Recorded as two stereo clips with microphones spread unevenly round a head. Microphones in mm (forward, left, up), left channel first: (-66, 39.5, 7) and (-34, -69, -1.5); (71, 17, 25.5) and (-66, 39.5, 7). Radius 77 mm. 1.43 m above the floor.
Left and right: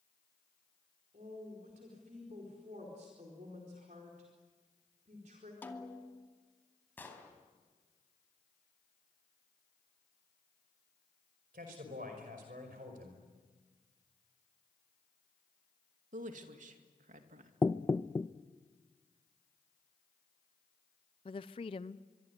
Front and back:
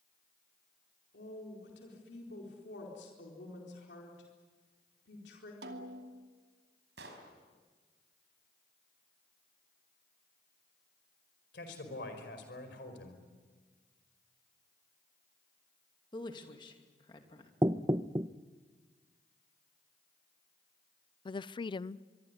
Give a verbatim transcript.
Oh, what a feeble force a woman's heart, betrayed. Catch the boy, Casper, and hold him. Foolish wish, cried Bran. For the freedom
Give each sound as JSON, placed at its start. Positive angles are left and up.
{"t": 1.1, "sound": "a woman speaking", "azimuth_deg": -25, "distance_m": 4.5}
{"t": 5.6, "sound": "a snare drum", "azimuth_deg": 180, "distance_m": 2.5}
{"t": 7.0, "sound": "an explosion", "azimuth_deg": 180, "distance_m": 4.5}
{"t": 11.5, "sound": "a man speaking", "azimuth_deg": -35, "distance_m": 5.0}
{"t": 16.1, "sound": "a woman speaking", "azimuth_deg": -75, "distance_m": 2.5}
{"t": 17.6, "sound": "knocking", "azimuth_deg": 120, "distance_m": 0.5}
{"t": 21.2, "sound": "a woman speaking", "azimuth_deg": 50, "distance_m": 0.6}